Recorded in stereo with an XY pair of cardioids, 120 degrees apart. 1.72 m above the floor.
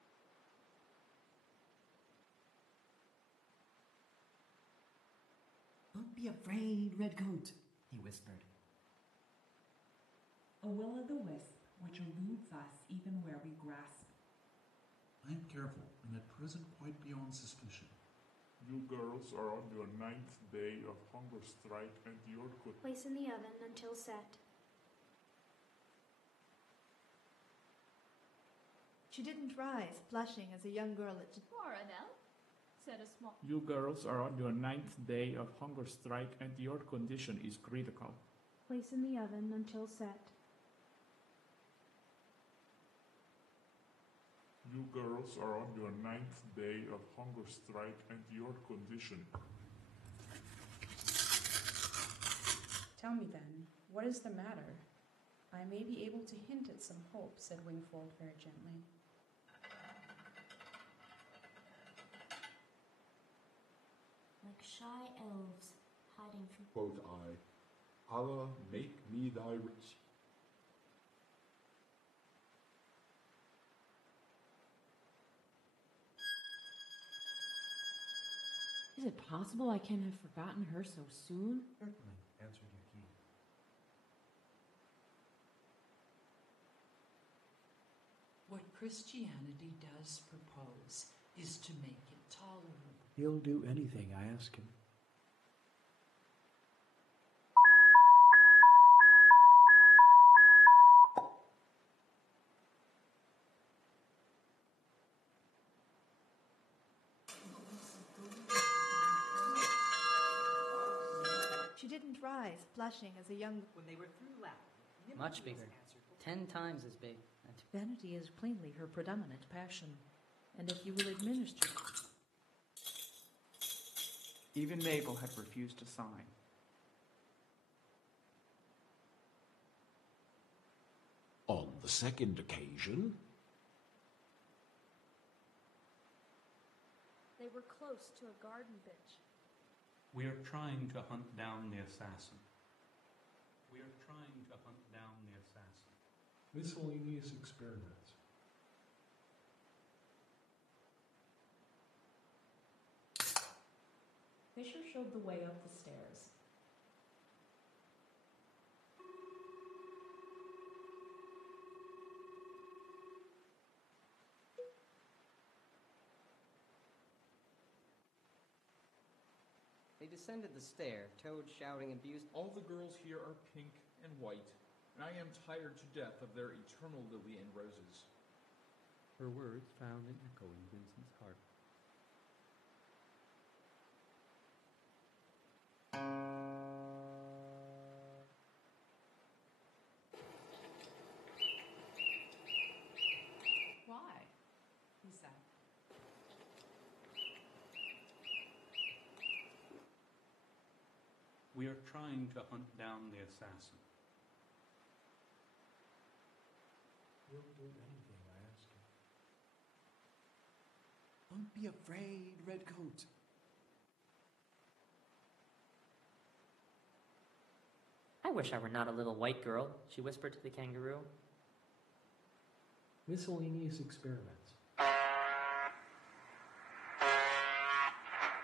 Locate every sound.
5.9 s a man speaking: 5° left, 1.9 m; by 8.5 s 60° right, 1.1 m
10.6 s a woman speaking: 10° left, 2 m
15.2 s a woman speaking: 10° left, 2.0 m
18.6 s a woman speaking: 50° left, 1.2 m
22.8 s a woman speaking: 5° right, 1.1 m
29.1 s a woman speaking: 35° left, 1.1 m
31.5 s a woman speaking: 50° right, 0.6 m
33.4 s a woman speaking: 20° right, 0.5 m
38.7 s a woman speaking: 20° left, 0.7 m
44.6 s a woman speaking: 65° left, 1.2 m
49.3 s tearing paper: 60° right, 0.6 m
53.0 s a woman speaking: 60° right, 0.9 m
59.5 s a rattle: straight ahead, 1.4 m
64.4 s a woman speaking: 10° left, 1.9 m
66.8 s a man speaking: 25° right, 0.9 m
69.8 s whispering: straight ahead, 0.7 m
76.2 s a violin: 10° left, 1.6 m
79.0 s a woman speaking: straight ahead, 0.5 m
81.8 s a man speaking: 20° left, 1.7 m
88.5 s a woman speaking: 10° left, 1.4 m
93.2 s a man speaking: 40° right, 0.6 m
97.6 s an alarm: 15° left, 0.8 m
101.2 s a pop: 10° left, 0.8 m
107.3 s a chime: 10° right, 1.1 m
111.8 s a woman speaking: 35° left, 0.6 m
113.8 s a man speaking: 15° left, 1.5 m
115.2 s a man speaking: 50° right, 0.6 m
117.7 s a woman speaking: 10° left, 0.6 m
120.7 s chewing: 30° left, 0.9 m
122.8 s a clink: 30° left, 1.8 m
124.5 s a woman speaking: 10° left, 0.8 m
131.5 s a man speaking: 60° left, 0.6 m
137.4 s a woman speaking: 15° left, 0.7 m
140.1 s a man speaking: 10° right, 1.3 m
143.7 s a man speaking: 20° left, 1.9 m
146.5 s a man speaking: 35° left, 1.7 m
153.2 s a pop: 35° left, 1.1 m
154.6 s a woman speaking: 70° left, 2.0 m
159.0 s a ringtone: 15° left, 1.9 m
164.6 s a cowbell: 5° left, 0.5 m
170.0 s a man speaking: 5° left, 0.7 m
172.3 s a man speaking: 25° left, 0.9 m
179.2 s a man speaking: 50° left, 0.6 m
185.9 s a guitar: straight ahead, 1.4 m
190.1 s a bird: 65° left, 1.8 m
193.9 s a woman speaking: 65° left, 1.3 m
195.9 s a bird: 30° left, 0.7 m
201.5 s a man speaking: 10° left, 0.9 m
207.3 s a man speaking: 15° left, 1.8 m
211.3 s a man speaking: 40° right, 0.7 m
218.2 s a man speaking: 35° right, 0.7 m
223.1 s a man speaking: 5° left, 1.0 m
224.8 s a buzzer: 40° right, 0.7 m